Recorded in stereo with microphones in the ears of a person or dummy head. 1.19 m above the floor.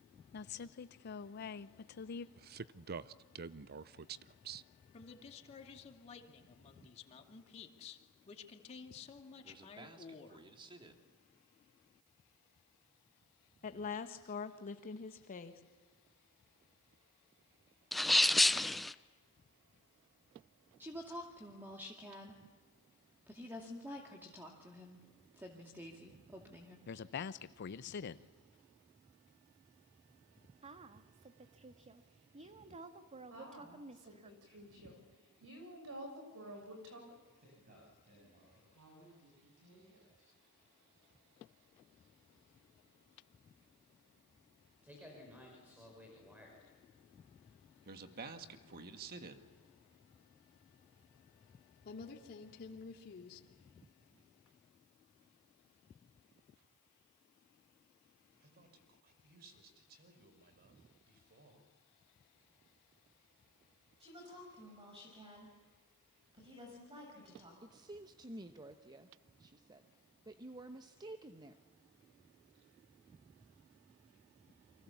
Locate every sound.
0.3 s a woman speaking: 45° left (ahead or behind), 0.9 m
2.4 s a man speaking: 45° right (ahead or behind), 0.6 m
4.9 s a man speaking: 35° left (ahead or behind), 2.5 m
9.4 s a man speaking: 25° right (ahead or behind), 3.5 m
13.6 s a woman speaking: 40° left (ahead or behind), 1.7 m
17.9 s a sneeze: centre (ahead or behind), 0.7 m
20.8 s a woman speaking: 10° right (ahead or behind), 2.5 m
26.9 s a man speaking: 50° left (ahead or behind), 0.8 m
30.6 s a woman speaking: 35° right (ahead or behind), 1.6 m
33.3 s a woman speaking: 70° right (ahead or behind), 6.5 m
37.2 s a man speaking: 45° right (ahead or behind), 7.5 m
38.7 s a woman speaking: 90° right, 8 m
44.8 s a man speaking: 10° right (ahead or behind), 5.5 m
47.9 s a man speaking: 45° right (ahead or behind), 2 m
51.9 s a woman speaking: 50° left (ahead or behind), 2 m
58.4 s a man speaking: 55° right (ahead or behind), 5.5 m
64.0 s a woman speaking: 25° right (ahead or behind), 5.5 m
67.6 s a woman speaking: 20° right (ahead or behind), 1.1 m